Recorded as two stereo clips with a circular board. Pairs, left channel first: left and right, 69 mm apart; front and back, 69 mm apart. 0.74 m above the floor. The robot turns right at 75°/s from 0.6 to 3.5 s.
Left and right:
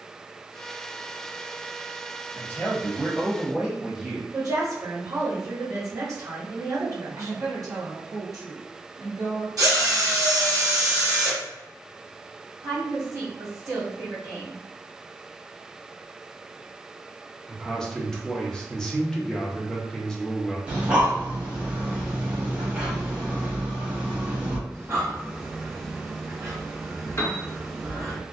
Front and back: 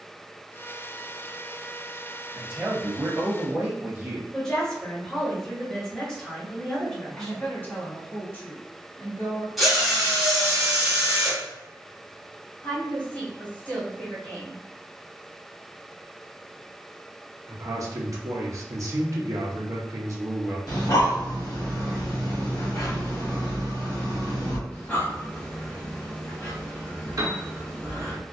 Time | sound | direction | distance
2.3 | a man speaking | 110° left | 1.1 m
4.3 | a woman speaking | 80° right | 1.4 m
7.2 | a woman speaking | 65° right | 1.6 m
9.6 | a drill | 90° right | 1.2 m
12.6 | a woman speaking | 65° right | 1.7 m
17.5 | a man speaking | 165° left | 0.8 m
20.7 | breathing | 25° right | 1.3 m
24.7 | breathing | 55° right | 1.4 m
27.2 | a piano | 145° left | 0.7 m